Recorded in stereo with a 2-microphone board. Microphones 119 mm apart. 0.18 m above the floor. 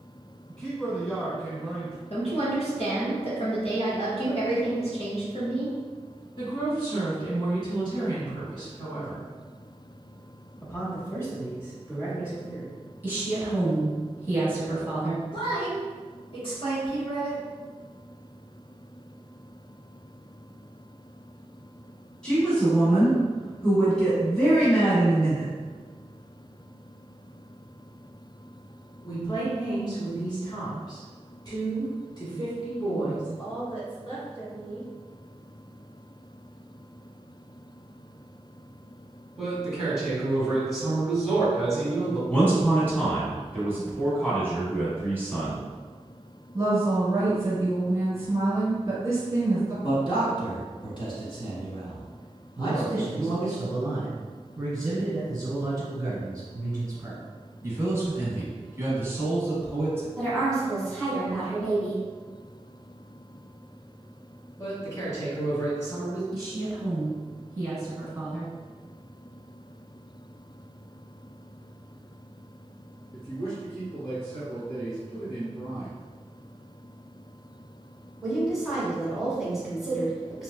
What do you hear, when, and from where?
0.5 s a man speaking: 5° left (ahead or behind), 1.5 m
2.1 s a woman speaking: 60° left (ahead or behind), 1.9 m
6.4 s a woman speaking: 40° left (ahead or behind), 1.7 m
10.6 s a man speaking: 20° left (ahead or behind), 1.3 m
13.0 s a woman speaking: 20° right (ahead or behind), 1.2 m
15.3 s a woman speaking: 50° left (ahead or behind), 1.7 m
22.2 s a woman speaking: 5° left (ahead or behind), 1.1 m
29.0 s a woman speaking: 35° left (ahead or behind), 1.4 m
33.4 s a woman speaking: 55° left (ahead or behind), 1.7 m
39.4 s a man speaking: centre (ahead or behind), 1.6 m
42.3 s a man speaking: 10° left (ahead or behind), 1.2 m
46.5 s a woman speaking: 25° right (ahead or behind), 1.7 m
49.8 s a man speaking: 45° left (ahead or behind), 1.4 m
52.6 s a man speaking: 25° right (ahead or behind), 1.8 m
57.6 s a man speaking: 20° right (ahead or behind), 1.0 m
60.2 s a woman speaking: 5° left (ahead or behind), 1.5 m
64.6 s a man speaking: 25° left (ahead or behind), 2.0 m
66.3 s a woman speaking: 20° right (ahead or behind), 1.1 m
73.1 s a man speaking: 15° left (ahead or behind), 1.8 m
78.2 s a woman speaking: 5° right (ahead or behind), 1.3 m